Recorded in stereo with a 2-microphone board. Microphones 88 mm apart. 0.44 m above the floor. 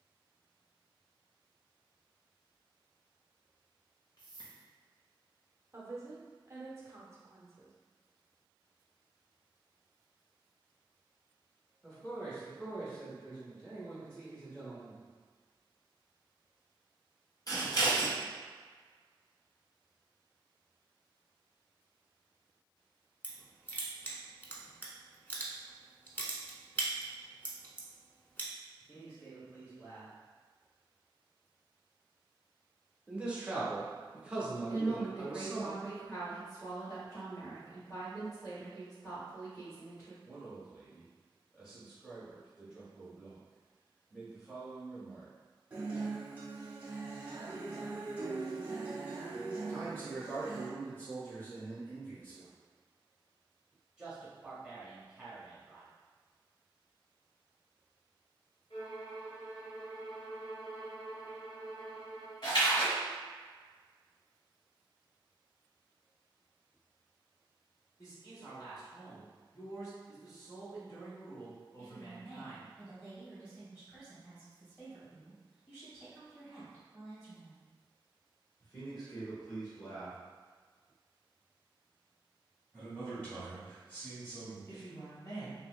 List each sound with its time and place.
4.2 s a whoosh: 60° left (ahead or behind), 0.8 m
5.7 s a woman speaking: 30° right (ahead or behind), 0.8 m
11.8 s a man speaking: 10° left (ahead or behind), 1.7 m
17.5 s scissors: 45° left (ahead or behind), 1.0 m
23.2 s crushing: 20° left (ahead or behind), 0.6 m
28.8 s a man speaking: 35° left (ahead or behind), 1.4 m
33.1 s a man speaking: 15° right (ahead or behind), 0.8 m
34.7 s a woman speaking: 35° left (ahead or behind), 1.7 m
40.2 s a man speaking: 10° left (ahead or behind), 1.0 m
45.7 s a guitar: 15° right (ahead or behind), 1.4 m
49.7 s a man speaking: 15° left (ahead or behind), 1.8 m
54.0 s a man speaking: centre (ahead or behind), 1.0 m
58.7 s a violin: 85° left, 1.6 m
62.4 s a splash: 70° left (ahead or behind), 1.5 m
68.0 s a man speaking: 45° left (ahead or behind), 1.2 m
71.8 s a woman speaking: 20° left (ahead or behind), 2.0 m
78.6 s a man speaking: 50° left (ahead or behind), 1.6 m
82.7 s a man speaking: 15° left (ahead or behind), 1.8 m
84.7 s a woman speaking: 40° left (ahead or behind), 1.8 m